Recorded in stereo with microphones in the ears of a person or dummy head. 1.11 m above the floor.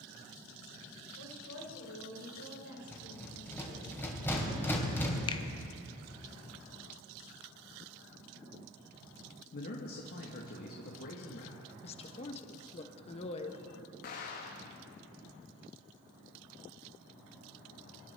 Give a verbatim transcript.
Minerva supplied Hercules with a brazen rat. Mister Thornton looked annoyed.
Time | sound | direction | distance
1.1 | a woman speaking | 65° left (ahead or behind) | 3.5 m
2.9 | a rattle | 15° left (ahead or behind) | 3 m
5.3 | a finger snap | 20° left (ahead or behind) | 0.5 m
9.5 | a man speaking | 55° left (ahead or behind) | 1.5 m
11.8 | a woman speaking | 35° left (ahead or behind) | 1.1 m
14.0 | an explosion | 45° left (ahead or behind) | 1.3 m